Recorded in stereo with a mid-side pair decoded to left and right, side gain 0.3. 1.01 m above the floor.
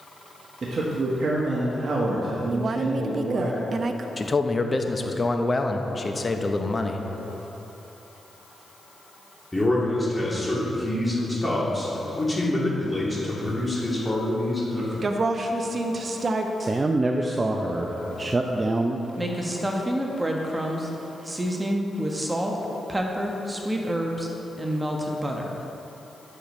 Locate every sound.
0.6 s a man speaking: 55° right, 1.3 m
2.5 s a woman speaking: 60° right, 0.5 m
4.2 s a man speaking: 30° left, 0.8 m
9.5 s a man speaking: 15° left, 3 m
15.0 s a woman speaking: 55° right, 0.9 m
16.6 s a man speaking: 40° right, 0.5 m
19.2 s a woman speaking: 25° right, 1.1 m